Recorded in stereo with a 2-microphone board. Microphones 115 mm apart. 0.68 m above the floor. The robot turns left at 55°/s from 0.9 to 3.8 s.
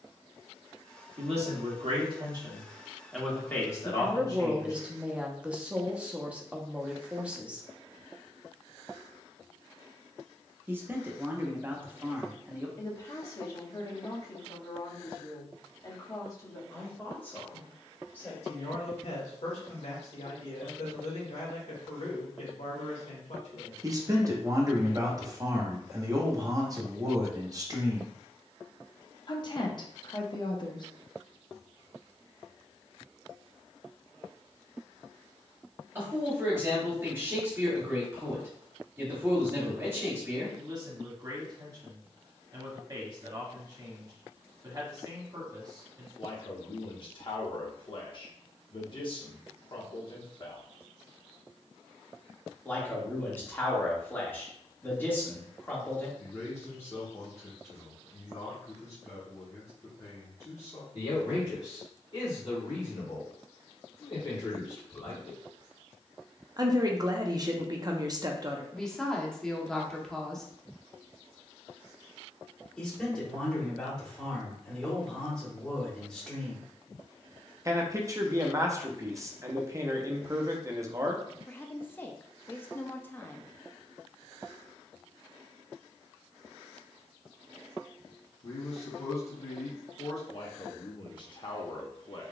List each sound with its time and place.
1.2 s a man speaking: 70° right, 1.4 m; by 4.8 s 145° left, 1.4 m
3.9 s a woman speaking: 10° right (ahead or behind), 0.7 m
10.7 s a man speaking: 20° right (ahead or behind), 0.7 m
12.8 s a woman speaking: 35° left (ahead or behind), 1.5 m
16.7 s a woman speaking: 15° left (ahead or behind), 2 m
18.4 s a man speaking: 65° left (ahead or behind), 1.6 m
23.8 s a man speaking: 30° right (ahead or behind), 0.8 m
29.3 s a woman speaking: 40° left (ahead or behind), 0.7 m
36.0 s a man speaking: 20° right (ahead or behind), 1.7 m
40.6 s a man speaking: 35° right (ahead or behind), 1.3 m
46.2 s a man speaking: 45° left (ahead or behind), 1.2 m
52.6 s a man speaking: 15° left (ahead or behind), 1.5 m
56.2 s a man speaking: 25° left (ahead or behind), 1.1 m
60.9 s a man speaking: 50° left (ahead or behind), 1.8 m
66.6 s a woman speaking: 35° right (ahead or behind), 0.6 m
68.7 s a woman speaking: 5° left (ahead or behind), 1.0 m
72.8 s a man speaking: 5° left (ahead or behind), 2 m
77.7 s a man speaking: 25° right (ahead or behind), 0.6 m
81.5 s a woman speaking: 20° left (ahead or behind), 0.5 m
88.4 s a man speaking: 65° left (ahead or behind), 1.5 m
90.3 s a man speaking: 45° left (ahead or behind), 0.7 m